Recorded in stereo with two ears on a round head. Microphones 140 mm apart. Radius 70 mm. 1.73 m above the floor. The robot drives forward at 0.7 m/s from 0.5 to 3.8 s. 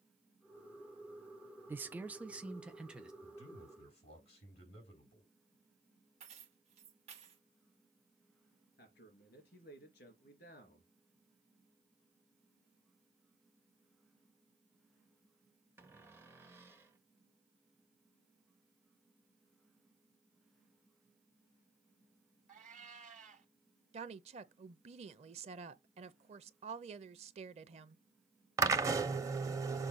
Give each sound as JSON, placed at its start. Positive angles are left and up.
{"t": 1.7, "sound": "a man speaking", "side_deg": -15, "distance_m": 0.7}
{"t": 3.2, "sound": "a man speaking", "side_deg": 45, "distance_m": 4.5}
{"t": 6.2, "sound": "keys jangling", "side_deg": -45, "distance_m": 1.5}
{"t": 8.8, "sound": "a man speaking", "side_deg": 60, "distance_m": 3.0}
{"t": 15.8, "sound": "a cupboard door", "side_deg": -15, "distance_m": 1.1}
{"t": 22.5, "sound": "a cat meowing", "side_deg": -50, "distance_m": 2.5}
{"t": 23.9, "sound": "a woman speaking", "side_deg": -40, "distance_m": 0.8}
{"t": 28.6, "sound": "a drill", "side_deg": -20, "distance_m": 0.6}